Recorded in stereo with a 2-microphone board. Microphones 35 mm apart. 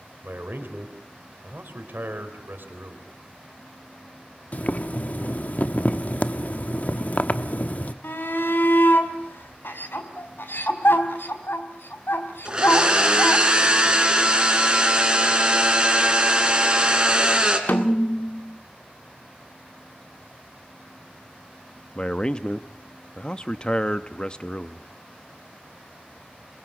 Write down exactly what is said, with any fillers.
By arrangement, the house retired to rest early. By arrangement, the house retired to rest early.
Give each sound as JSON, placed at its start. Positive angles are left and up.
{"t": 0.2, "sound": "a man speaking", "side_deg": -75, "distance_m": 3.5}
{"t": 4.5, "sound": "boiling", "side_deg": 50, "distance_m": 1.0}
{"t": 8.0, "sound": "a shout", "side_deg": 85, "distance_m": 4.0}
{"t": 12.4, "sound": "a blender", "side_deg": -25, "distance_m": 3.5}
{"t": 17.7, "sound": "a snare drum", "side_deg": 60, "distance_m": 1.7}
{"t": 21.9, "sound": "a man speaking", "side_deg": 25, "distance_m": 0.8}